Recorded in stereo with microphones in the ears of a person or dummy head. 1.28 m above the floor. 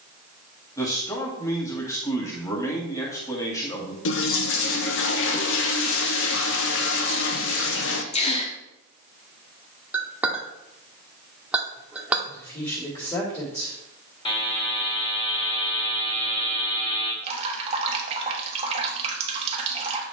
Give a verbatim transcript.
The stock means of exclusion remain the explanation of the He should accept it.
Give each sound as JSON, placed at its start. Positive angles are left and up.
{"t": 0.8, "sound": "a man speaking", "side_deg": 15, "distance_m": 1.9}
{"t": 4.0, "sound": "a toilet flushing", "side_deg": 65, "distance_m": 0.8}
{"t": 8.1, "sound": "a gasp", "side_deg": 30, "distance_m": 0.7}
{"t": 9.9, "sound": "a clink", "side_deg": -5, "distance_m": 1.5}
{"t": 12.2, "sound": "a woman speaking", "side_deg": 15, "distance_m": 2.0}
{"t": 14.2, "sound": "a buzzer", "side_deg": 25, "distance_m": 2.0}
{"t": 17.2, "sound": "dripping", "side_deg": -30, "distance_m": 1.5}